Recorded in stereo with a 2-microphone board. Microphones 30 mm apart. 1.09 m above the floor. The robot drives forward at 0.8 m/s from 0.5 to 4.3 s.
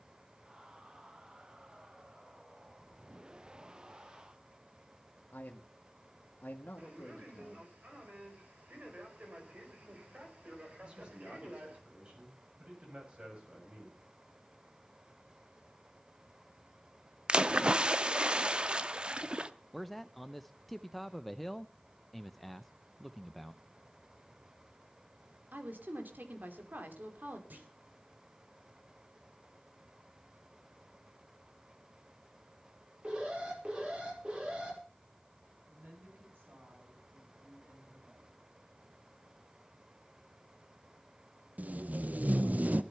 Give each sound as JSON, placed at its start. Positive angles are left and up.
{"t": 5.3, "sound": "a man speaking", "side_deg": 75, "distance_m": 1.4}
{"t": 6.8, "sound": "a man speaking", "side_deg": -55, "distance_m": 5.5}
{"t": 10.8, "sound": "a man speaking", "side_deg": -40, "distance_m": 7.0}
{"t": 17.3, "sound": "a splash", "side_deg": -35, "distance_m": 0.7}
{"t": 19.7, "sound": "a man speaking", "side_deg": 5, "distance_m": 0.5}
{"t": 25.5, "sound": "a woman speaking", "side_deg": -75, "distance_m": 3.0}
{"t": 27.5, "sound": "a clunk", "side_deg": -75, "distance_m": 3.0}
{"t": 33.0, "sound": "an alarm", "side_deg": -40, "distance_m": 5.5}
{"t": 35.7, "sound": "a woman speaking", "side_deg": -80, "distance_m": 8.0}
{"t": 41.6, "sound": "tape being pulled", "side_deg": -60, "distance_m": 0.8}